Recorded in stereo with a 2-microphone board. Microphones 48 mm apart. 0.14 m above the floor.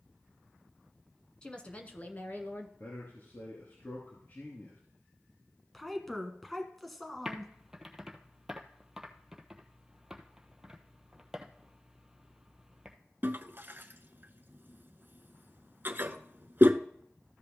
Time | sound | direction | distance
1.4 | a woman speaking | 20° left (ahead or behind) | 1.0 m
2.8 | a man speaking | 50° left (ahead or behind) | 2.5 m
5.7 | a woman speaking | centre (ahead or behind) | 1.2 m
7.2 | typing on a keyboard | 10° right (ahead or behind) | 1.0 m
13.2 | a toilet flushing | 50° right (ahead or behind) | 0.5 m